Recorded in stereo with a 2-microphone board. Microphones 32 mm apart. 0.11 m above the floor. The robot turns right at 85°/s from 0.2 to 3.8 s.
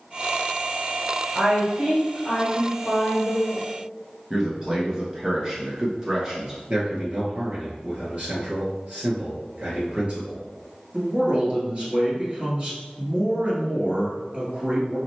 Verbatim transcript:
I think I can find it. Hear the blade of the parish and a good thrashing is There can be no harmony without a central, simple, guiding principle. The world in this way becomes more and more a great work.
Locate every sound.
1.4 s a woman speaking: 25° right (ahead or behind), 1.5 m; by 3.7 s 15° left (ahead or behind), 1.5 m
4.3 s a man speaking: 20° right (ahead or behind), 1.1 m
6.7 s a man speaking: 50° right (ahead or behind), 1.7 m
10.9 s a man speaking: 40° right (ahead or behind), 1.5 m